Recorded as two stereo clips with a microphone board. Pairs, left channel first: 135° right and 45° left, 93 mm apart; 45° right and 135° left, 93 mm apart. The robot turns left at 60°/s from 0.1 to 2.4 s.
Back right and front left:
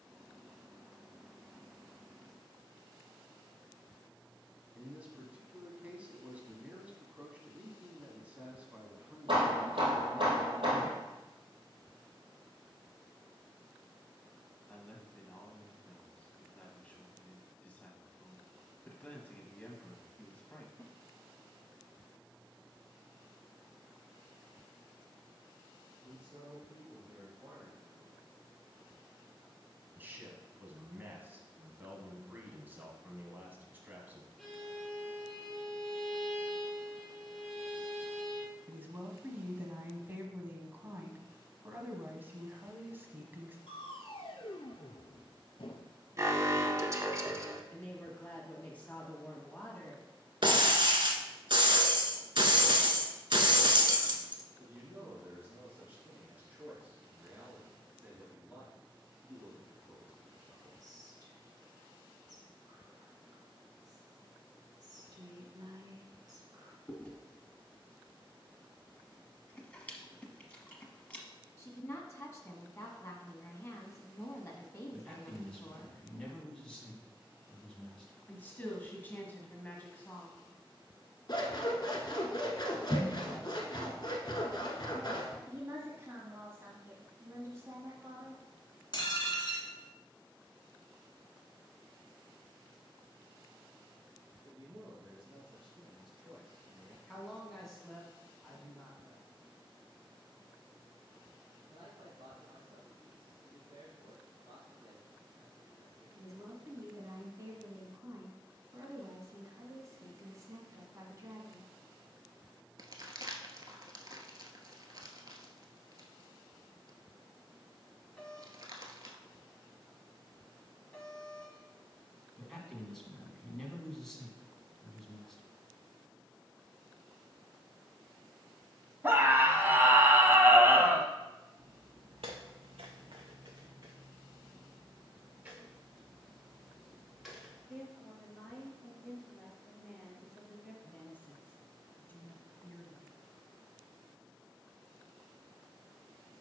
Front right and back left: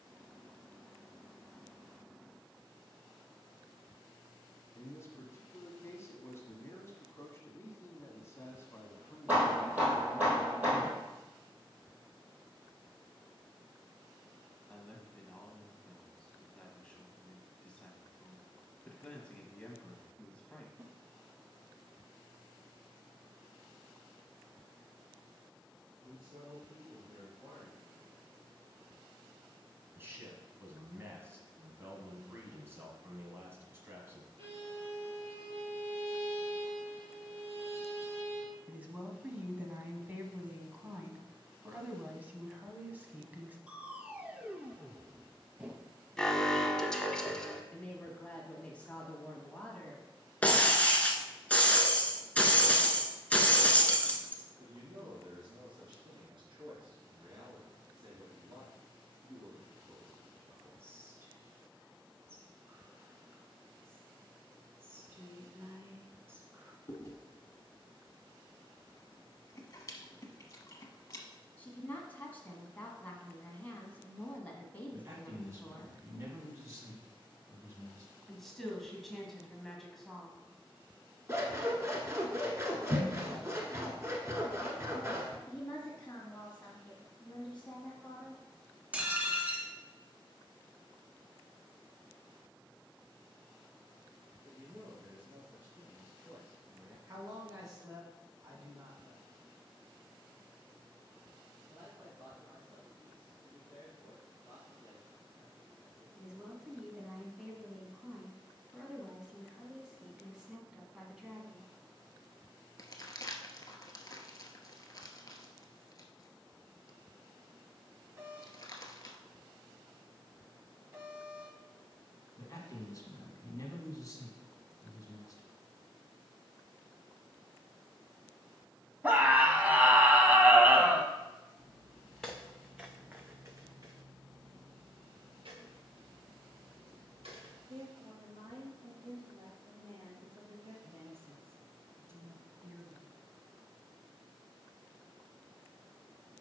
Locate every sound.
4.8 s a man speaking: 20° right, 1.2 m
9.3 s hammering: 65° left, 2.5 m
14.7 s a man speaking: 95° right, 1.3 m
20.8 s a snare drum: 175° left, 1.7 m
26.0 s a man speaking: 115° left, 3.5 m
29.9 s a man speaking: 95° left, 1.5 m
34.4 s a violin: 135° left, 2.5 m
38.7 s a woman speaking: 85° left, 1.1 m
43.7 s crushing: 150° right, 0.8 m
46.2 s an alarm: 35° left, 0.8 m
47.7 s a woman speaking: 95° right, 1.5 m
50.4 s breaking glass: 30° left, 1.0 m
54.6 s a man speaking: 115° left, 3.5 m
60.8 s whispering: 75° left, 1.7 m
66.9 s chewing: 70° right, 1.1 m
71.6 s a woman speaking: 100° right, 1.2 m
74.9 s a man speaking: 155° left, 1.9 m
78.3 s a woman speaking: 130° right, 1.5 m
81.3 s scissors: 170° right, 1.5 m
85.5 s a woman speaking: 15° left, 1.5 m
88.9 s dishes clattering: 155° right, 1.2 m
94.4 s a man speaking: 65° left, 3 m
97.1 s a man speaking: 140° left, 2 m
101.7 s a man speaking: 75° left, 2.5 m
106.2 s a woman speaking: 60° left, 1.9 m
112.8 s crumpling: straight ahead, 0.8 m
118.2 s a doorbell: 165° left, 1.5 m
122.4 s a man speaking: 55° right, 1.6 m
129.0 s a scream: 85° left, 1.2 m
131.6 s footsteps: 25° left, 1.3 m; by 137.6 s 135° left, 3 m
137.7 s a woman speaking: 135° left, 3 m
140.8 s a woman speaking: 175° left, 1.1 m